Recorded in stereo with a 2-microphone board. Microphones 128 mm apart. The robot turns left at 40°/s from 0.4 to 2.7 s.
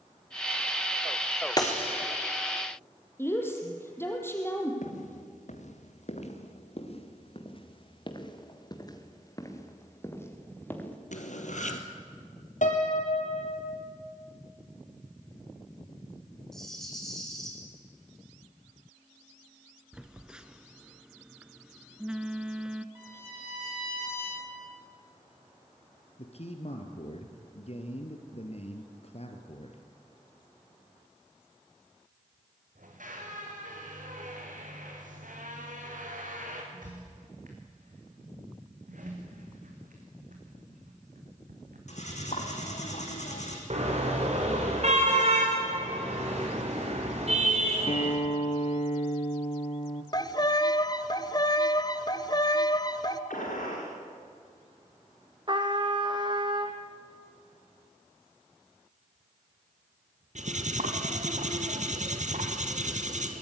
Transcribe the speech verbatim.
Lucy, don't you know? The keyed monochord gained the name clavichord.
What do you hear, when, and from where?
1.6 s breaking glass: 25° left (ahead or behind), 4 m; by 1.9 s 40° left (ahead or behind), 4 m
3.2 s a woman speaking: 15° left (ahead or behind), 4 m
4.8 s footsteps: 65° left (ahead or behind), 3.5 m; by 11.0 s 10° left (ahead or behind), 4 m
11.1 s cutlery clinking: 65° left (ahead or behind), 2 m
12.6 s a piano: 65° left (ahead or behind), 3.5 m
16.5 s a rattle: 5° left (ahead or behind), 5.5 m
19.9 s a phone buzzing: 5° right (ahead or behind), 1.1 m
22.9 s a violin: 15° right (ahead or behind), 7.5 m
26.2 s a man speaking: 50° left (ahead or behind), 3 m
32.8 s a squeak: 75° right (ahead or behind), 6 m
36.7 s a squeak: 80° right, 5 m
41.9 s cutlery clinking: 60° left (ahead or behind), 4 m
43.7 s a car horn: 55° right (ahead or behind), 5 m
47.9 s a guitar: 50° left (ahead or behind), 1.8 m
50.1 s a violin: 30° left (ahead or behind), 0.8 m
53.3 s a gunshot: 75° left (ahead or behind), 9 m
55.5 s a trumpet: 35° right (ahead or behind), 1.8 m
60.4 s cutlery clinking: 65° right (ahead or behind), 1.8 m